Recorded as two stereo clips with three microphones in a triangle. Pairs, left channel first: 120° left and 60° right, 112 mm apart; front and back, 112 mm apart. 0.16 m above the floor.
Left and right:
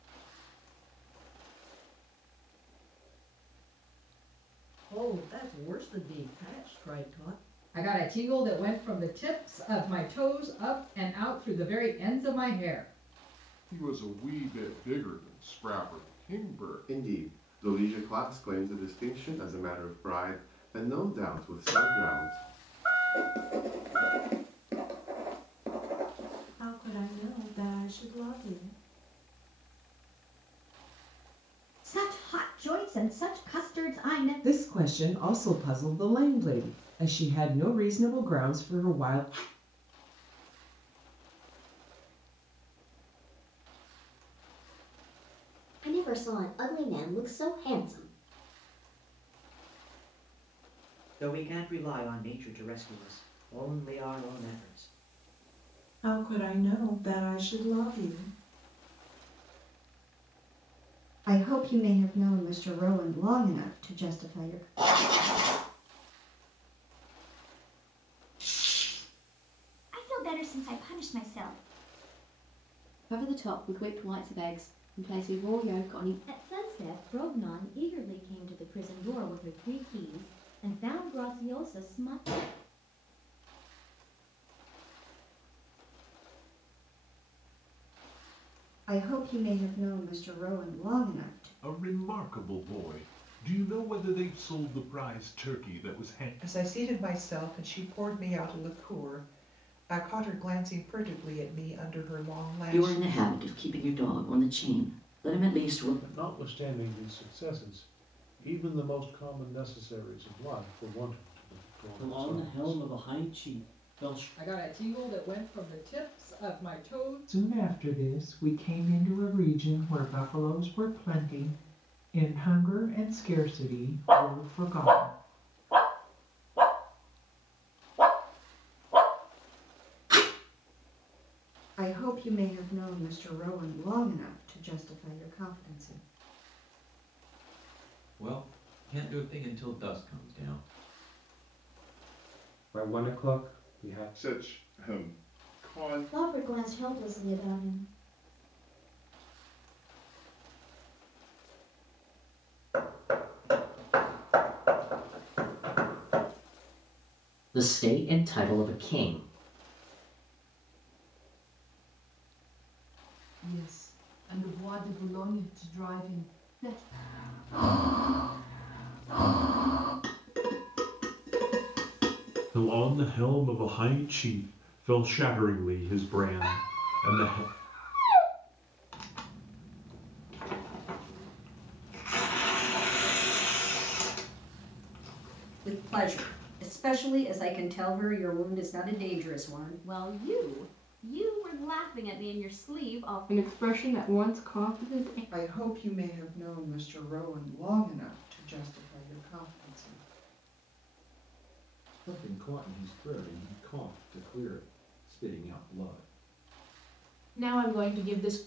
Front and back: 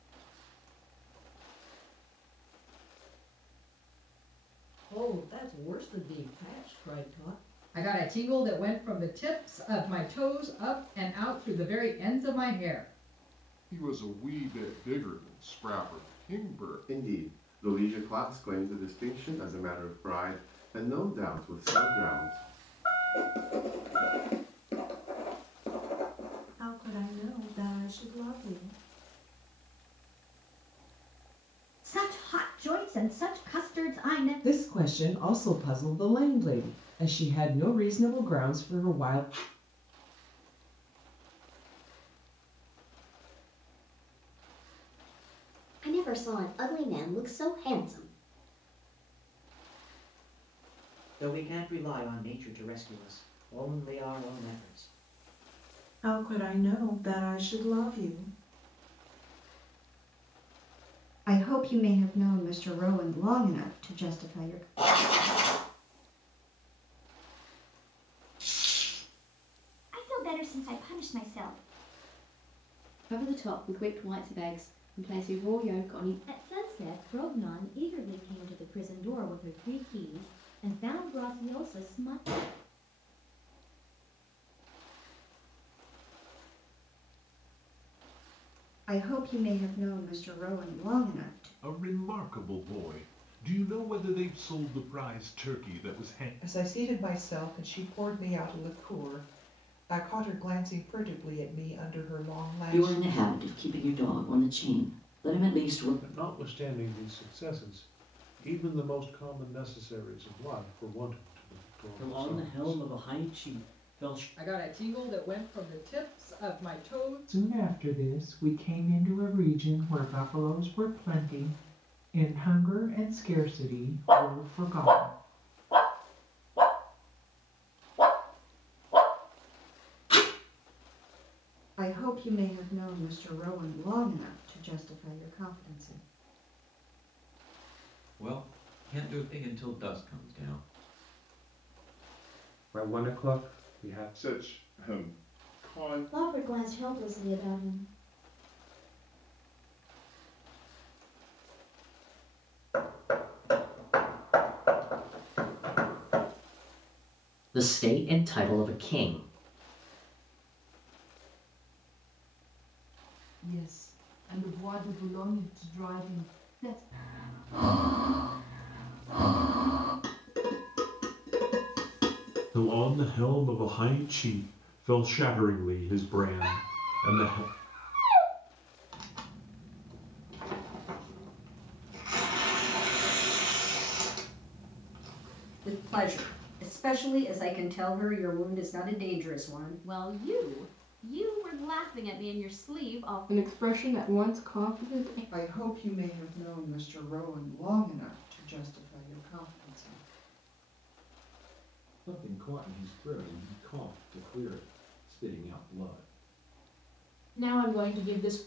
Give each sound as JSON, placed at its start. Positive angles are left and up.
{"t": 4.9, "sound": "a woman speaking", "azimuth_deg": 10, "distance_m": 1.8}
{"t": 7.7, "sound": "a woman speaking", "azimuth_deg": -120, "distance_m": 2.0}
{"t": 13.7, "sound": "a man speaking", "azimuth_deg": 75, "distance_m": 1.1}
{"t": 16.9, "sound": "a man speaking", "azimuth_deg": -140, "distance_m": 1.7}
{"t": 21.7, "sound": "a chime", "azimuth_deg": 45, "distance_m": 2.0}
{"t": 23.1, "sound": "writing", "azimuth_deg": 0, "distance_m": 1.2}
{"t": 26.6, "sound": "a woman speaking", "azimuth_deg": 135, "distance_m": 1.5}
{"t": 31.8, "sound": "a woman speaking", "azimuth_deg": 110, "distance_m": 2.5}
{"t": 34.4, "sound": "a woman speaking", "azimuth_deg": -20, "distance_m": 1.3}
{"t": 39.3, "sound": "tape being pulled", "azimuth_deg": 80, "distance_m": 3.0}
{"t": 45.8, "sound": "a woman speaking", "azimuth_deg": 95, "distance_m": 3.0}
{"t": 51.2, "sound": "a man speaking", "azimuth_deg": 50, "distance_m": 2.5}
{"t": 56.0, "sound": "a woman speaking", "azimuth_deg": 105, "distance_m": 2.5}
{"t": 61.3, "sound": "a woman speaking", "azimuth_deg": -80, "distance_m": 1.5}
{"t": 64.8, "sound": "writing", "azimuth_deg": -20, "distance_m": 1.0}
{"t": 68.4, "sound": "a dropped coin", "azimuth_deg": 140, "distance_m": 1.4}
{"t": 69.9, "sound": "a woman speaking", "azimuth_deg": -135, "distance_m": 1.1}
{"t": 73.1, "sound": "a woman speaking", "azimuth_deg": 85, "distance_m": 2.5}
{"t": 76.3, "sound": "a woman speaking", "azimuth_deg": 60, "distance_m": 1.9}
{"t": 82.3, "sound": "a gunshot", "azimuth_deg": 155, "distance_m": 1.5}
{"t": 88.9, "sound": "a woman speaking", "azimuth_deg": -95, "distance_m": 1.8}
{"t": 91.6, "sound": "a man speaking", "azimuth_deg": 135, "distance_m": 1.0}
{"t": 96.4, "sound": "a woman speaking", "azimuth_deg": 30, "distance_m": 2.5}
{"t": 102.7, "sound": "a man speaking", "azimuth_deg": 40, "distance_m": 2.5}
{"t": 106.0, "sound": "a man speaking", "azimuth_deg": 95, "distance_m": 2.5}
{"t": 112.0, "sound": "a man speaking", "azimuth_deg": 100, "distance_m": 2.5}
{"t": 114.4, "sound": "a woman speaking", "azimuth_deg": 100, "distance_m": 2.0}
{"t": 117.3, "sound": "a woman speaking", "azimuth_deg": 145, "distance_m": 1.2}
{"t": 124.1, "sound": "a dog barking", "azimuth_deg": 45, "distance_m": 1.1}
{"t": 130.1, "sound": "tape being pulled", "azimuth_deg": -15, "distance_m": 0.7}
{"t": 131.8, "sound": "a woman speaking", "azimuth_deg": 175, "distance_m": 2.0}
{"t": 138.2, "sound": "a man speaking", "azimuth_deg": -110, "distance_m": 1.5}
{"t": 142.7, "sound": "a man speaking", "azimuth_deg": 120, "distance_m": 1.6}
{"t": 144.2, "sound": "a man speaking", "azimuth_deg": 50, "distance_m": 2.0}
{"t": 146.1, "sound": "a woman speaking", "azimuth_deg": 160, "distance_m": 3.0}
{"t": 152.7, "sound": "hammering", "azimuth_deg": -30, "distance_m": 1.2}
{"t": 157.5, "sound": "a man speaking", "azimuth_deg": 90, "distance_m": 2.0}
{"t": 163.4, "sound": "a woman speaking", "azimuth_deg": 65, "distance_m": 3.0}
{"t": 166.9, "sound": "breathing", "azimuth_deg": 150, "distance_m": 2.5}
{"t": 170.0, "sound": "dishes clattering", "azimuth_deg": 40, "distance_m": 1.5}
{"t": 172.5, "sound": "a man speaking", "azimuth_deg": -5, "distance_m": 1.3}
{"t": 176.4, "sound": "a squeak", "azimuth_deg": 175, "distance_m": 1.2}
{"t": 178.9, "sound": "tearing paper", "azimuth_deg": -175, "distance_m": 1.0}
{"t": 185.7, "sound": "a woman speaking", "azimuth_deg": -130, "distance_m": 1.4}
{"t": 189.8, "sound": "a woman speaking", "azimuth_deg": 115, "distance_m": 1.0}
{"t": 193.3, "sound": "a woman speaking", "azimuth_deg": 175, "distance_m": 1.2}
{"t": 195.3, "sound": "a woman speaking", "azimuth_deg": 35, "distance_m": 2.5}
{"t": 202.1, "sound": "a man speaking", "azimuth_deg": 155, "distance_m": 2.0}
{"t": 207.4, "sound": "a woman speaking", "azimuth_deg": 20, "distance_m": 1.9}